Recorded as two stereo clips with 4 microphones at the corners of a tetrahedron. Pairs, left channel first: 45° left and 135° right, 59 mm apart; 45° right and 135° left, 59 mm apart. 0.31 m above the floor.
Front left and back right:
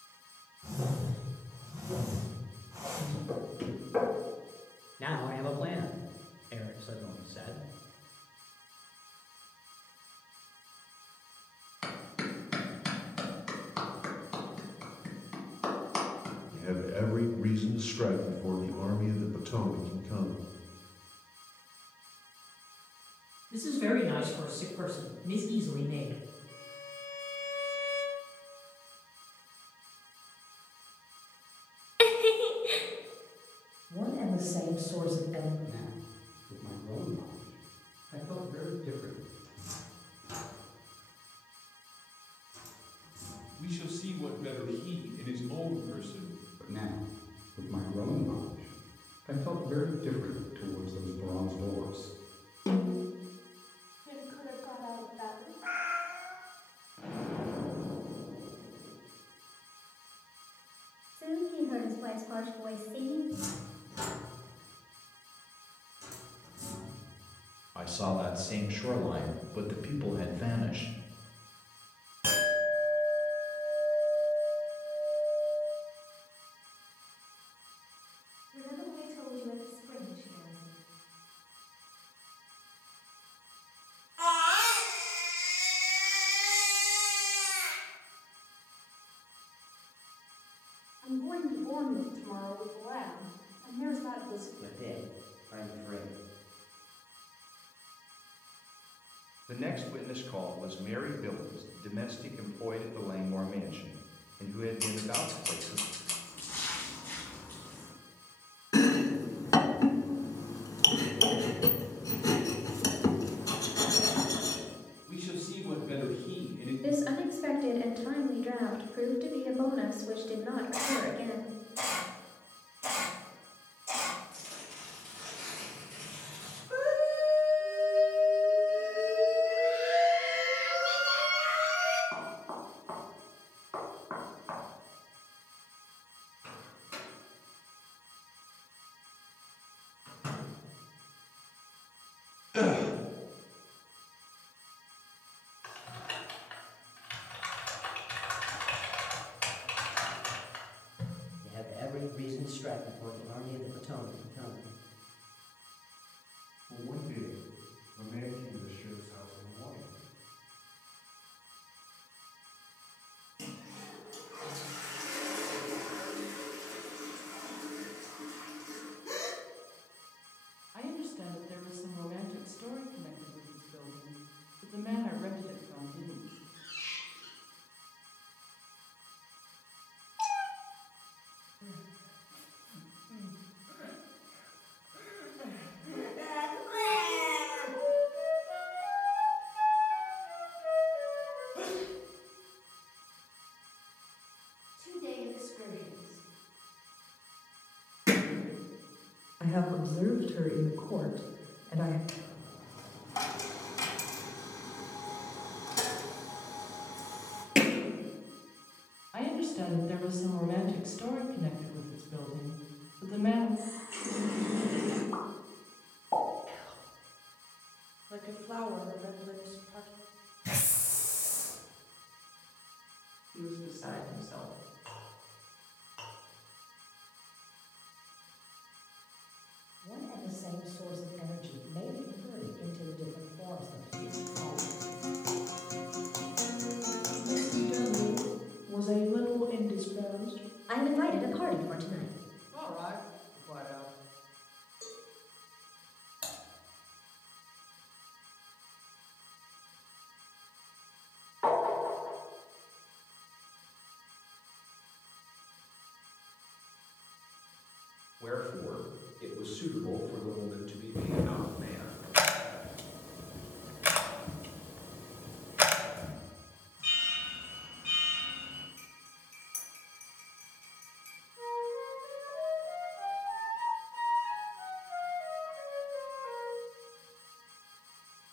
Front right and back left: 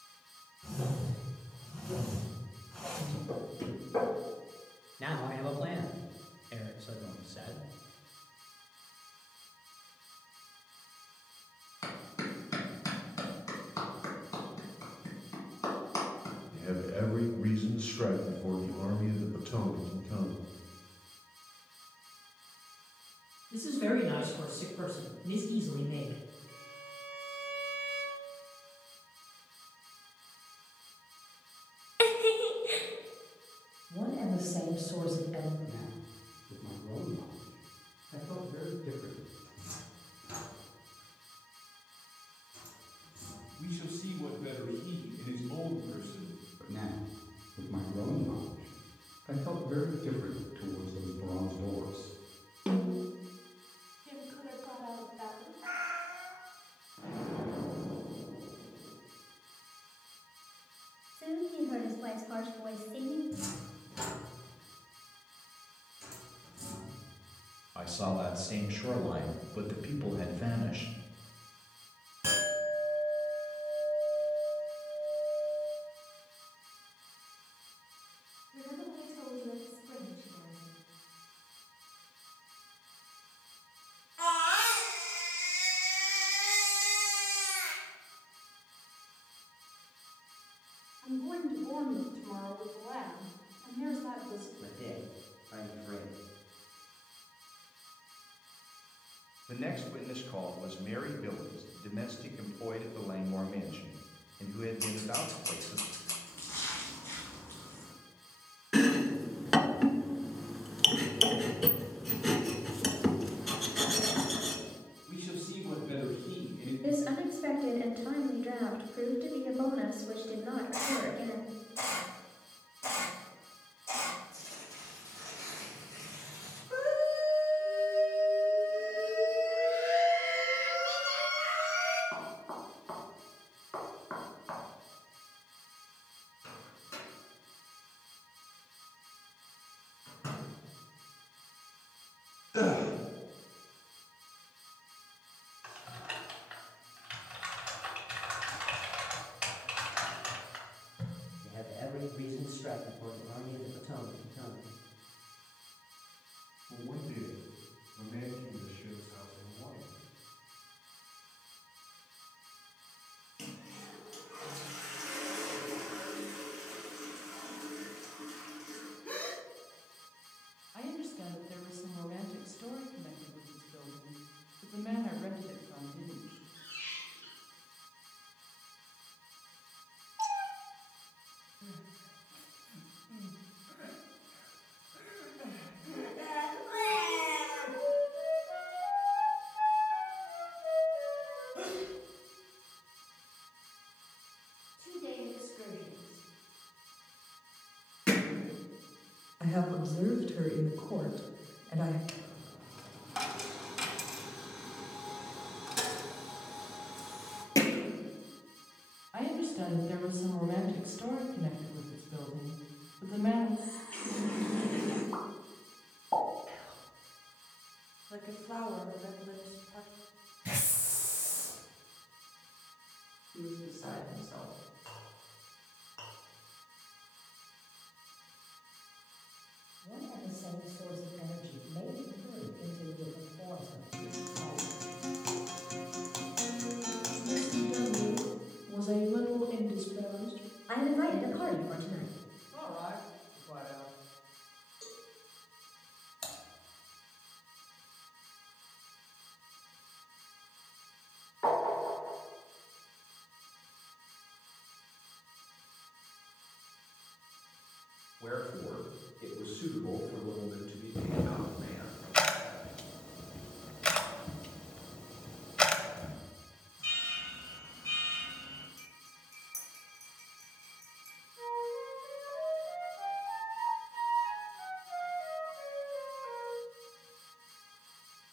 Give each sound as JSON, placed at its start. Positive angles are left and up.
{"t": 0.6, "sound": "a whoosh", "azimuth_deg": -125, "distance_m": 1.5}
{"t": 3.3, "sound": "knocking", "azimuth_deg": -55, "distance_m": 3.0}
{"t": 5.0, "sound": "a man speaking", "azimuth_deg": 50, "distance_m": 0.9}
{"t": 11.8, "sound": "a clap", "azimuth_deg": -35, "distance_m": 1.8}
{"t": 16.5, "sound": "a man speaking", "azimuth_deg": -10, "distance_m": 1.0}
{"t": 23.5, "sound": "a man speaking", "azimuth_deg": -90, "distance_m": 3.0}
{"t": 26.5, "sound": "a violin", "azimuth_deg": 65, "distance_m": 1.5}
{"t": 32.0, "sound": "a giggle", "azimuth_deg": -10, "distance_m": 0.6}
{"t": 33.9, "sound": "a woman speaking", "azimuth_deg": -125, "distance_m": 1.8}
{"t": 35.6, "sound": "a man speaking", "azimuth_deg": -50, "distance_m": 2.5}
{"t": 39.4, "sound": "a cupboard door", "azimuth_deg": -160, "distance_m": 1.9}
{"t": 43.6, "sound": "a man speaking", "azimuth_deg": -50, "distance_m": 1.5}
{"t": 46.6, "sound": "a man speaking", "azimuth_deg": -175, "distance_m": 1.1}
{"t": 52.7, "sound": "a snare drum", "azimuth_deg": 65, "distance_m": 1.6}
{"t": 54.0, "sound": "a woman speaking", "azimuth_deg": 55, "distance_m": 2.0}
{"t": 55.6, "sound": "a cat meowing", "azimuth_deg": 175, "distance_m": 0.8}
{"t": 57.0, "sound": "an explosion", "azimuth_deg": -35, "distance_m": 1.6}
{"t": 61.2, "sound": "a woman speaking", "azimuth_deg": -145, "distance_m": 1.2}
{"t": 63.3, "sound": "a cupboard door", "azimuth_deg": -140, "distance_m": 2.0}
{"t": 67.8, "sound": "a man speaking", "azimuth_deg": -160, "distance_m": 1.1}
{"t": 72.2, "sound": "a clink", "azimuth_deg": 180, "distance_m": 1.9}
{"t": 78.5, "sound": "a woman speaking", "azimuth_deg": -25, "distance_m": 2.5}
{"t": 84.2, "sound": "a baby crying", "azimuth_deg": -100, "distance_m": 2.0}
{"t": 91.0, "sound": "a woman speaking", "azimuth_deg": 55, "distance_m": 1.9}
{"t": 94.6, "sound": "a man speaking", "azimuth_deg": -110, "distance_m": 1.4}
{"t": 99.5, "sound": "a man speaking", "azimuth_deg": -100, "distance_m": 0.9}
{"t": 104.8, "sound": "scissors", "azimuth_deg": -45, "distance_m": 2.5}
{"t": 106.3, "sound": "a splash", "azimuth_deg": -10, "distance_m": 2.5}
{"t": 108.7, "sound": "chopping", "azimuth_deg": 45, "distance_m": 0.8}
{"t": 115.1, "sound": "a man speaking", "azimuth_deg": -5, "distance_m": 1.9}
{"t": 116.8, "sound": "a woman speaking", "azimuth_deg": 175, "distance_m": 1.3}
{"t": 120.7, "sound": "a camera shutter", "azimuth_deg": -90, "distance_m": 3.0}
{"t": 124.3, "sound": "tearing paper", "azimuth_deg": -40, "distance_m": 3.0}
{"t": 126.7, "sound": "a scream", "azimuth_deg": -80, "distance_m": 2.5}
{"t": 132.1, "sound": "knocking", "azimuth_deg": -120, "distance_m": 2.0}
{"t": 136.4, "sound": "a microwave", "azimuth_deg": -80, "distance_m": 2.0}
{"t": 142.5, "sound": "a gasp", "azimuth_deg": -35, "distance_m": 1.0}
{"t": 145.6, "sound": "typing on a keyboard", "azimuth_deg": 85, "distance_m": 1.3}
{"t": 151.4, "sound": "a man speaking", "azimuth_deg": -50, "distance_m": 1.5}
{"t": 156.7, "sound": "a man speaking", "azimuth_deg": 5, "distance_m": 2.5}
{"t": 163.4, "sound": "a toilet flushing", "azimuth_deg": -140, "distance_m": 2.0}
{"t": 169.1, "sound": "a gasp", "azimuth_deg": 20, "distance_m": 0.8}
{"t": 170.7, "sound": "a woman speaking", "azimuth_deg": -125, "distance_m": 1.1}
{"t": 176.3, "sound": "a squeak", "azimuth_deg": 10, "distance_m": 1.5}
{"t": 180.2, "sound": "a cat meowing", "azimuth_deg": 150, "distance_m": 0.8}
{"t": 181.6, "sound": "crying", "azimuth_deg": 0, "distance_m": 1.0}
{"t": 186.7, "sound": "a flute", "azimuth_deg": -40, "distance_m": 3.0}
{"t": 191.6, "sound": "a sneeze", "azimuth_deg": 90, "distance_m": 1.0}
{"t": 194.8, "sound": "a woman speaking", "azimuth_deg": -100, "distance_m": 3.0}
{"t": 198.1, "sound": "hammering", "azimuth_deg": -115, "distance_m": 3.0}
{"t": 199.4, "sound": "a woman speaking", "azimuth_deg": 45, "distance_m": 1.1}
{"t": 202.1, "sound": "a dropped coin", "azimuth_deg": 50, "distance_m": 0.9}
{"t": 207.6, "sound": "hammering", "azimuth_deg": -55, "distance_m": 1.7}
{"t": 209.1, "sound": "a woman speaking", "azimuth_deg": 105, "distance_m": 1.5}
{"t": 213.6, "sound": "a running tap", "azimuth_deg": -100, "distance_m": 1.3}
{"t": 215.1, "sound": "a pop", "azimuth_deg": 70, "distance_m": 1.8}
{"t": 216.5, "sound": "whispering", "azimuth_deg": 170, "distance_m": 0.9}
{"t": 218.1, "sound": "a woman speaking", "azimuth_deg": -85, "distance_m": 1.3}
{"t": 220.4, "sound": "a hiss", "azimuth_deg": -165, "distance_m": 2.5}
{"t": 223.3, "sound": "a woman speaking", "azimuth_deg": -35, "distance_m": 2.5}
{"t": 224.8, "sound": "a clink", "azimuth_deg": -65, "distance_m": 2.0}
{"t": 229.8, "sound": "a woman speaking", "azimuth_deg": 135, "distance_m": 1.1}
{"t": 233.9, "sound": "a guitar", "azimuth_deg": 55, "distance_m": 0.6}
{"t": 237.2, "sound": "a woman speaking", "azimuth_deg": 80, "distance_m": 1.0}
{"t": 240.7, "sound": "a woman speaking", "azimuth_deg": -30, "distance_m": 1.2}
{"t": 242.5, "sound": "a man speaking", "azimuth_deg": -65, "distance_m": 1.1}
{"t": 244.8, "sound": "a cowbell", "azimuth_deg": 40, "distance_m": 1.4}
{"t": 246.2, "sound": "typing on a keyboard", "azimuth_deg": -110, "distance_m": 1.2}
{"t": 251.4, "sound": "tapping", "azimuth_deg": -75, "distance_m": 2.0}
{"t": 258.2, "sound": "a man speaking", "azimuth_deg": -45, "distance_m": 1.8}
{"t": 260.9, "sound": "a camera shutter", "azimuth_deg": -105, "distance_m": 0.6}
{"t": 266.8, "sound": "an alarm", "azimuth_deg": -85, "distance_m": 3.0}
{"t": 268.8, "sound": "cutlery clinking", "azimuth_deg": -25, "distance_m": 2.5}
{"t": 271.4, "sound": "a flute", "azimuth_deg": -140, "distance_m": 3.0}